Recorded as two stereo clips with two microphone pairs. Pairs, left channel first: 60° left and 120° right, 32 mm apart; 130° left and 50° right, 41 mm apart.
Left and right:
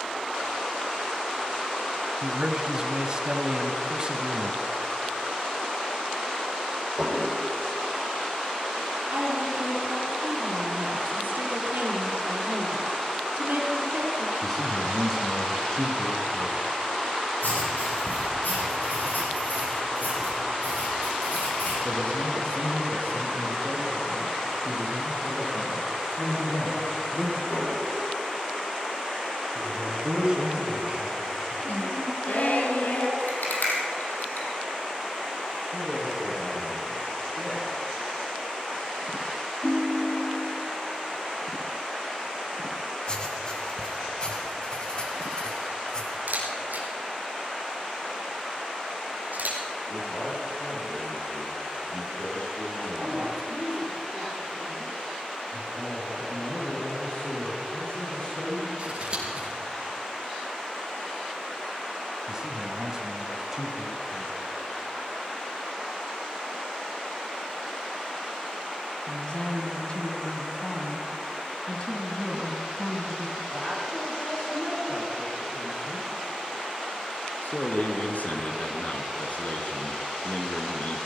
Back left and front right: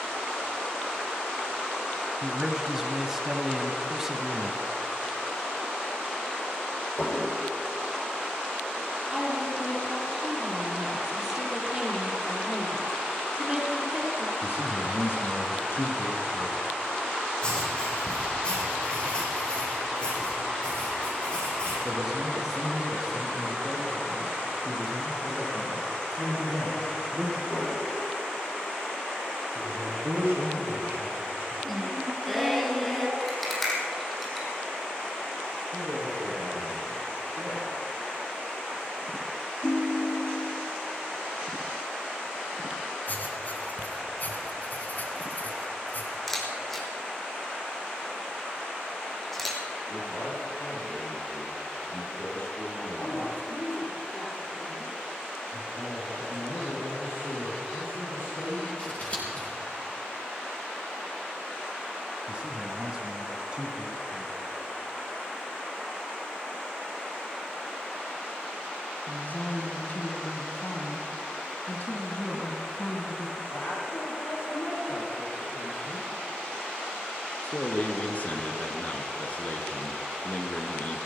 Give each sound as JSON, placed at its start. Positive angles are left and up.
{"t": 2.2, "sound": "a man speaking", "azimuth_deg": -115, "distance_m": 1.0}
{"t": 7.0, "sound": "dishes clattering", "azimuth_deg": 175, "distance_m": 5.5}
{"t": 9.1, "sound": "a woman speaking", "azimuth_deg": -125, "distance_m": 4.0}
{"t": 14.4, "sound": "a man speaking", "azimuth_deg": 135, "distance_m": 2.5}
{"t": 17.4, "sound": "writing", "azimuth_deg": 65, "distance_m": 7.5}
{"t": 21.8, "sound": "a man speaking", "azimuth_deg": 35, "distance_m": 3.5}
{"t": 27.5, "sound": "dishes clattering", "azimuth_deg": 75, "distance_m": 7.5}
{"t": 29.6, "sound": "a man speaking", "azimuth_deg": -45, "distance_m": 3.5}
{"t": 31.6, "sound": "singing", "azimuth_deg": 45, "distance_m": 1.7}
{"t": 33.2, "sound": "a rattle", "azimuth_deg": 45, "distance_m": 4.0}
{"t": 35.7, "sound": "a man speaking", "azimuth_deg": -10, "distance_m": 6.5}
{"t": 39.6, "sound": "a ringtone", "azimuth_deg": 125, "distance_m": 1.1}
{"t": 43.1, "sound": "writing", "azimuth_deg": 110, "distance_m": 1.9}
{"t": 46.3, "sound": "a camera shutter", "azimuth_deg": -145, "distance_m": 3.0}
{"t": 49.9, "sound": "a man speaking", "azimuth_deg": 80, "distance_m": 8.0}
{"t": 53.0, "sound": "a woman speaking", "azimuth_deg": 160, "distance_m": 6.0}
{"t": 55.5, "sound": "a man speaking", "azimuth_deg": 115, "distance_m": 7.0}
{"t": 58.8, "sound": "scissors", "azimuth_deg": -170, "distance_m": 5.0}
{"t": 62.3, "sound": "a man speaking", "azimuth_deg": -70, "distance_m": 1.7}
{"t": 69.1, "sound": "a woman speaking", "azimuth_deg": 110, "distance_m": 2.0}
{"t": 73.5, "sound": "a woman speaking", "azimuth_deg": 130, "distance_m": 5.0}
{"t": 77.4, "sound": "a man speaking", "azimuth_deg": 90, "distance_m": 2.0}